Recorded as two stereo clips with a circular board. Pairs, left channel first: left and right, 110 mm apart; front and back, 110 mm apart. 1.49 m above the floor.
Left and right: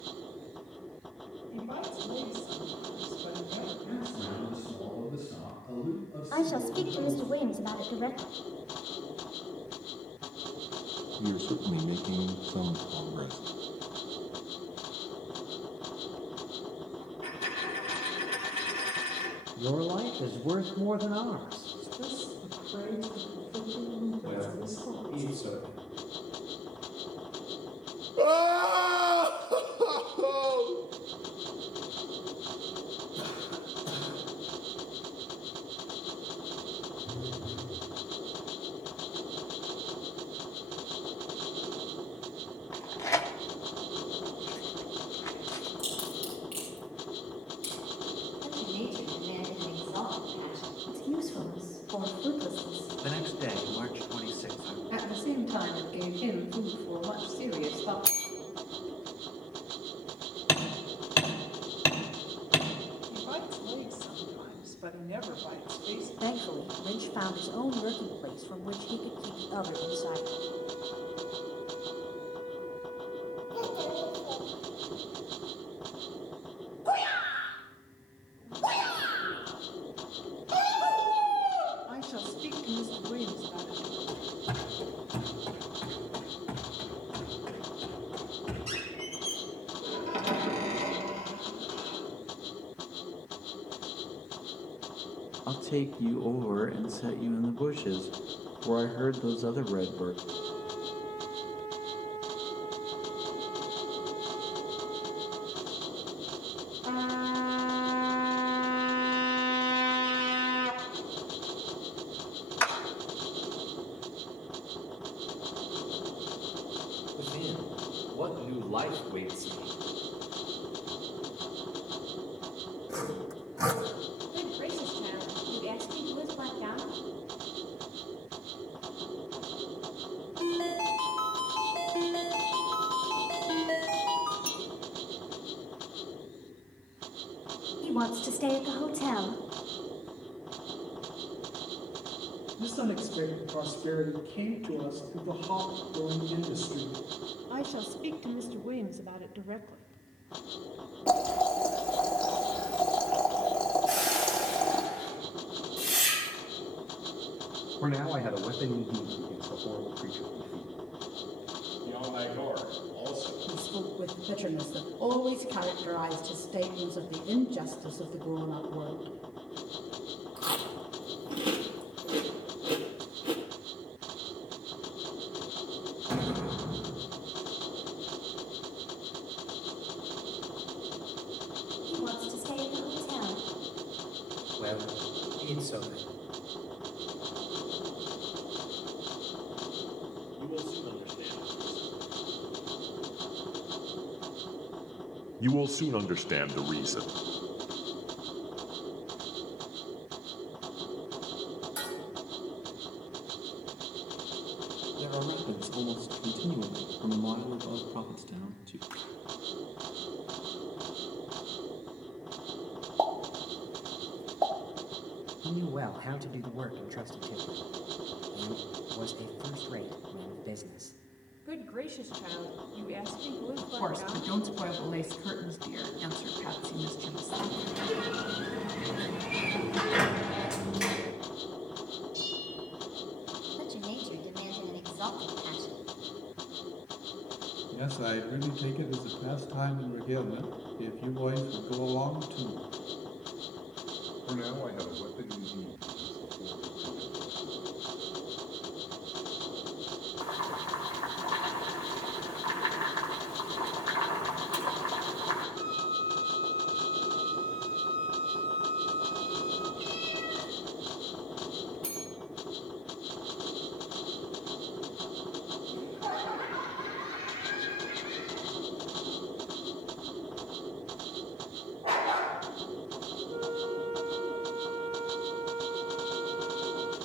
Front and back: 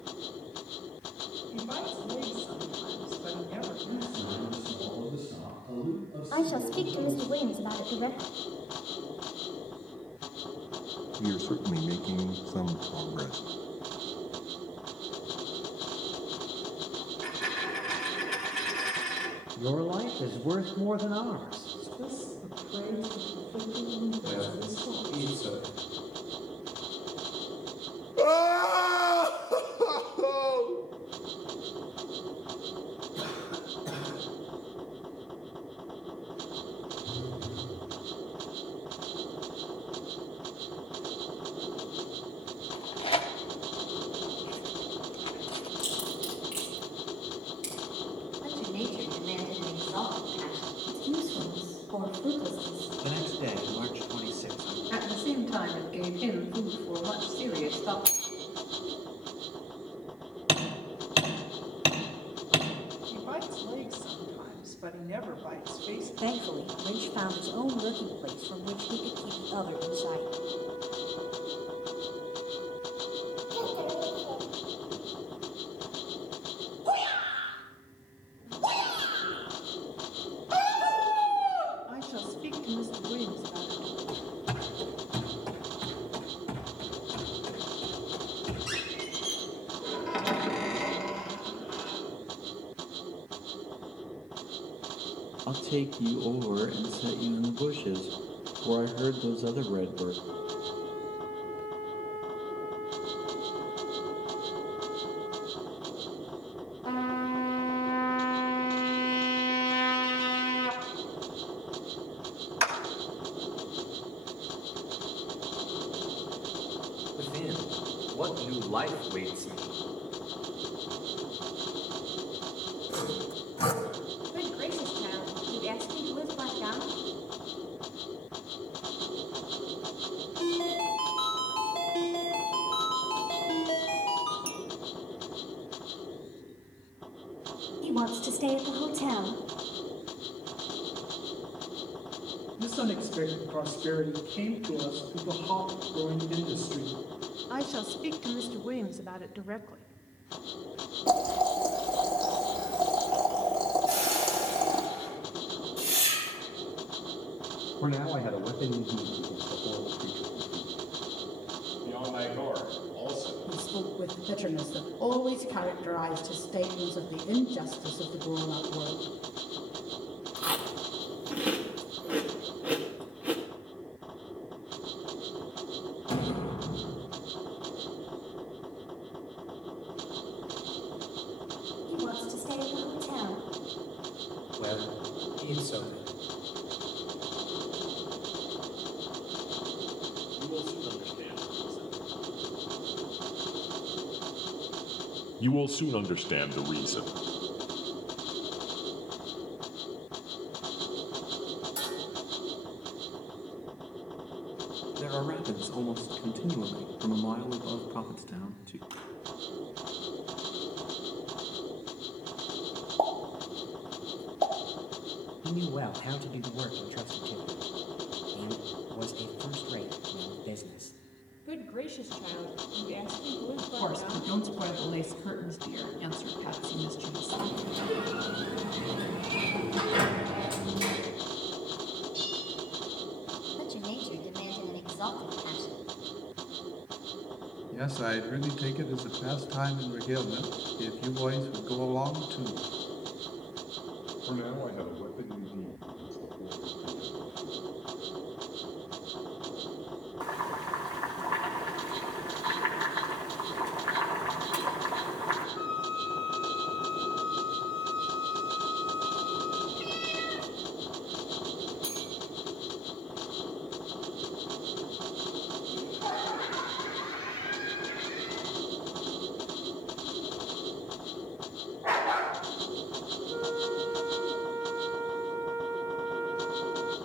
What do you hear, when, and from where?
1.5 s a woman speaking: 100° right, 7 m
3.8 s a man speaking: 155° left, 4.5 m
6.3 s a woman speaking: 40° left, 1.0 m
11.2 s a man speaking: 60° right, 0.6 m
17.0 s a dropped coin: 85° right, 3 m
19.6 s a man speaking: 130° right, 0.7 m
22.0 s a woman speaking: 175° right, 2.5 m
24.2 s a man speaking: 115° right, 7 m
28.2 s crying: 50° right, 0.6 m
33.1 s a cough: 120° right, 5 m
37.0 s a phone buzzing: 45° right, 2.5 m
42.7 s tearing paper: 30° left, 0.7 m
45.8 s a crack: 95° right, 8 m
48.4 s a woman speaking: 100° right, 3 m
50.9 s a woman speaking: 175° left, 1.7 m
53.0 s a man speaking: 165° left, 1.2 m
54.9 s a woman speaking: 100° right, 3 m
58.0 s a bell: 145° left, 1.0 m
60.5 s hammering: 155° left, 2.5 m
63.1 s a woman speaking: 130° right, 1.8 m
66.2 s a woman speaking: 140° left, 0.7 m
69.6 s a flute: 105° right, 5 m
73.5 s a child speaking: 145° left, 1.6 m
76.8 s a shout: 165° left, 5 m
80.5 s a scream: 100° right, 6 m
81.9 s a woman speaking: 175° right, 1.4 m
84.1 s running footsteps: 70° right, 1.9 m; by 88.6 s 175° right, 5 m
88.7 s a squeak: 95° right, 2.0 m
95.5 s a man speaking: 155° left, 0.7 m
100.2 s a flute: 160° right, 3.5 m
106.8 s a trumpet: 45° right, 1.4 m
112.6 s a clap: 160° left, 1.9 m
117.2 s a man speaking: 100° right, 1.8 m
122.9 s sawing: 30° right, 1.8 m
124.3 s a woman speaking: 110° right, 2.0 m
130.4 s a ringtone: 30° right, 2.5 m
134.5 s a clink: 115° left, 0.7 m
137.8 s a woman speaking: 170° left, 1.2 m
142.6 s a woman speaking: 105° right, 3 m
147.5 s a woman speaking: 95° right, 0.7 m
151.1 s boiling: 170° left, 1.3 m
153.9 s a whoosh: straight behind, 5.5 m
157.8 s a man speaking: 15° right, 0.9 m
161.8 s a man speaking: 130° right, 6 m
163.5 s a woman speaking: 50° right, 1.4 m
170.4 s chewing: 105° right, 1.1 m
176.1 s an explosion: 25° right, 1.2 m
181.9 s a woman speaking: 145° left, 2 m
184.6 s a man speaking: 40° right, 2.5 m
190.4 s a man speaking: 125° right, 2 m
195.4 s a man speaking: 30° right, 0.5 m
201.8 s dishes clattering: 165° left, 5 m
205.0 s a man speaking: 70° right, 1.1 m
208.9 s crushing: 170° left, 8.5 m
213.0 s a pop: 150° right, 0.8 m
215.4 s a man speaking: 35° right, 0.8 m
221.4 s a woman speaking: 20° right, 1.4 m
223.6 s a woman speaking: 20° left, 1.4 m
227.3 s a sliding door: 170° right, 1.0 m
232.1 s a bell: 145° right, 8 m
233.6 s a woman speaking: 45° right, 1.6 m
237.7 s a man speaking: 95° left, 1.0 m
244.3 s a man speaking: 20° left, 1.1 m
250.2 s boiling: 135° right, 2.5 m
255.6 s a flute: 135° right, 8.5 m
259.8 s a cat meowing: 85° right, 3 m
261.8 s a bell: 170° left, 4 m
265.7 s laughter: 45° right, 3 m
271.8 s a dog barking: 115° right, 5 m
273.3 s a flute: 115° right, 0.5 m